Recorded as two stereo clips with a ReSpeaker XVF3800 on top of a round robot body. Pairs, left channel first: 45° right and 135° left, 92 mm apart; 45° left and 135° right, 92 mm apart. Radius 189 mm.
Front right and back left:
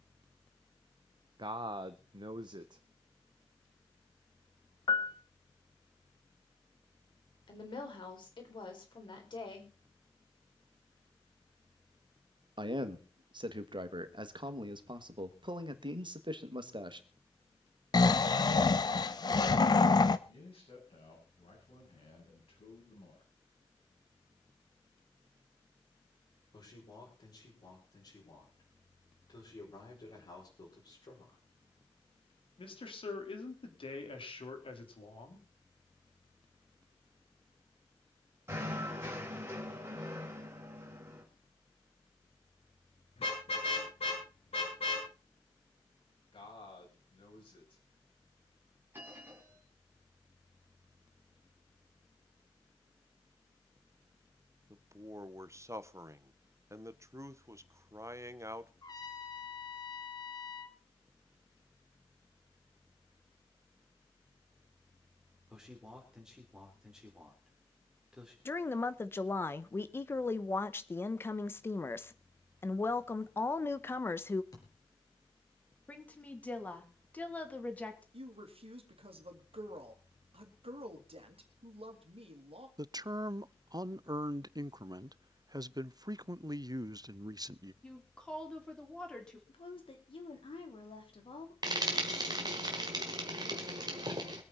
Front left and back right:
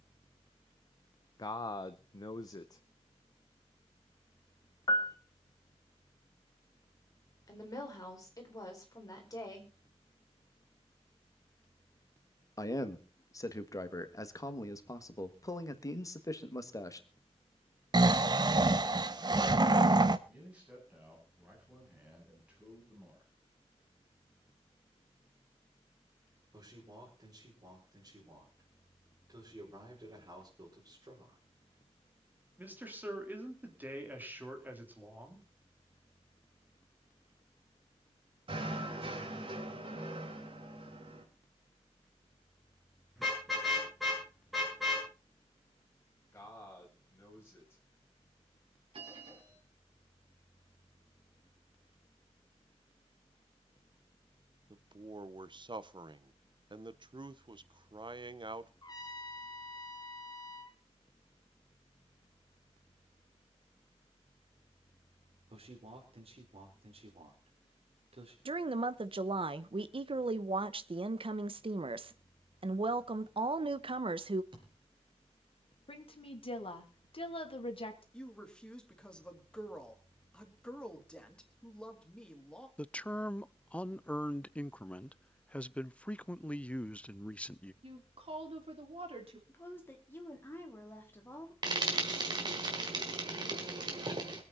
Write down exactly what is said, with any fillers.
God knows it. And the mill house it was from that day. I am, said Hoopdriver, as calmly as possible, pulling at the insufficient mustache. Beginning step now, rifle in hand, and toe the mark. Well, she walked and she walked and she walked, till she arrived at a house built of straw. Mister Sir, isn't the day as short as it's long? God knows it. The poor were suffering, and the truth was crying out, Oh, she walked and she walked and she walked. Till she... During the month of July, we eagerly watched the incoming steamers and welcomed all newcomers who... Bring to me Dilla. Dilla the reject... You refused because of a girl. A girl, Dent, who loved me long... The term unearned increment has been frequently used in recent years. You called over the water to... Suppose that you and I were left of all...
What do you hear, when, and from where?
1.4 s a man speaking: 95° left, 0.7 m
4.9 s a piano: 5° right, 1.1 m
7.5 s a woman speaking: 10° right, 4 m
12.6 s a man speaking: 100° left, 1.6 m
17.9 s snoring: 90° right, 0.8 m
20.3 s a man speaking: 60° right, 8.5 m
26.5 s a man speaking: 85° right, 5.5 m
32.6 s a man speaking: 65° right, 4 m
38.5 s knocking: 160° right, 4 m
43.2 s a car horn: 45° right, 8.5 m
46.3 s a man speaking: 25° right, 7.5 m
48.9 s a bell: 155° right, 2.5 m
54.7 s a man speaking: 165° right, 1.1 m
58.8 s a trumpet: straight ahead, 2.5 m
65.5 s a man speaking: 140° right, 3.5 m
68.5 s a woman speaking: 110° right, 1.0 m
74.5 s a thud: 95° right, 4.5 m
75.9 s a woman speaking: 30° left, 2.5 m
78.1 s a woman speaking: 125° left, 2.5 m
82.8 s a man speaking: 115° left, 0.7 m
87.8 s a woman speaking: 125° right, 3.5 m
89.5 s a woman speaking: 25° right, 3.5 m
91.6 s frying: straight behind, 1.4 m